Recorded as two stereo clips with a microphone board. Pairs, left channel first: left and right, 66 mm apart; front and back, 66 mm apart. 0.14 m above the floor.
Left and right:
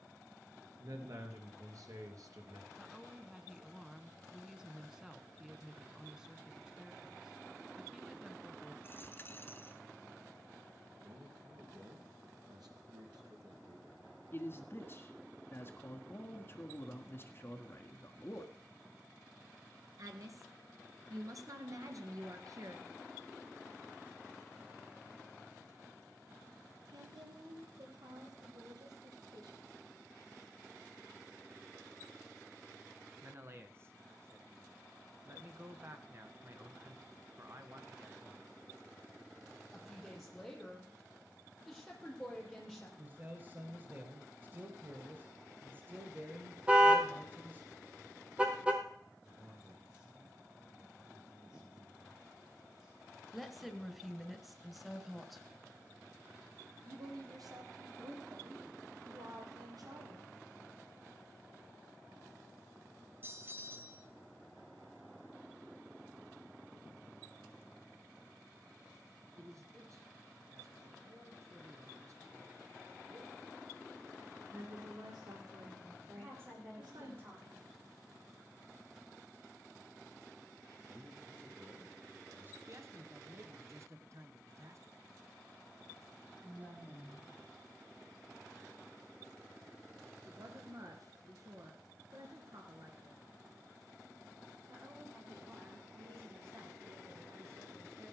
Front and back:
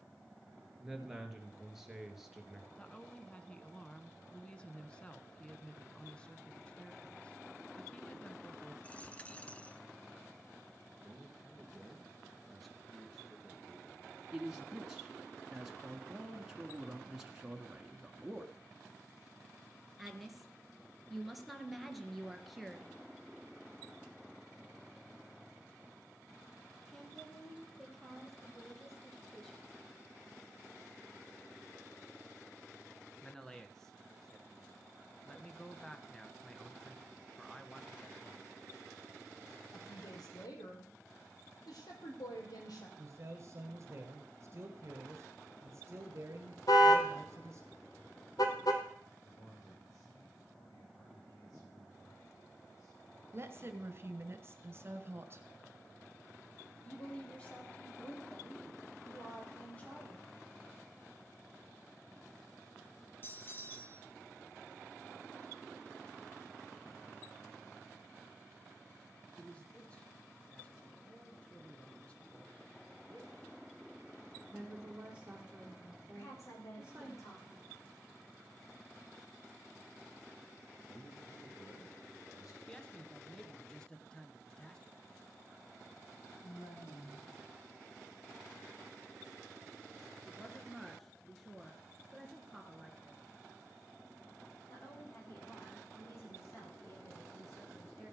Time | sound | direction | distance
0.8 | a man speaking | 95° right | 3 m
2.8 | a woman speaking | 35° right | 1.1 m
8.8 | a dropped coin | 55° left | 0.8 m
11.0 | a man speaking | 90° right | 4 m
14.3 | a man speaking | 105° left | 1.3 m
20.0 | a woman speaking | 90° right | 2 m
26.9 | a woman speaking | 85° right | 4.5 m
33.2 | a man speaking | 75° right | 1.6 m
39.7 | a woman speaking | straight ahead | 4 m
43.0 | a man speaking | 145° right | 2 m
46.7 | a car horn | 15° right | 2.5 m
49.2 | a man speaking | 10° right | 10 m
53.3 | a woman speaking | 175° right | 1.8 m
56.8 | a woman speaking | 70° right | 4.5 m
63.2 | a bell | 45° right | 1.5 m
69.4 | a man speaking | 70° right | 3 m
74.5 | a woman speaking | 105° right | 7 m
76.1 | a woman speaking | 35° right | 9.5 m
80.9 | a man speaking | 30° right | 5 m
82.7 | a man speaking | 75° right | 1.6 m
86.4 | a woman speaking | 25° right | 5.5 m
90.2 | a woman speaking | 90° right | 2 m
94.7 | a woman speaking | 45° right | 8 m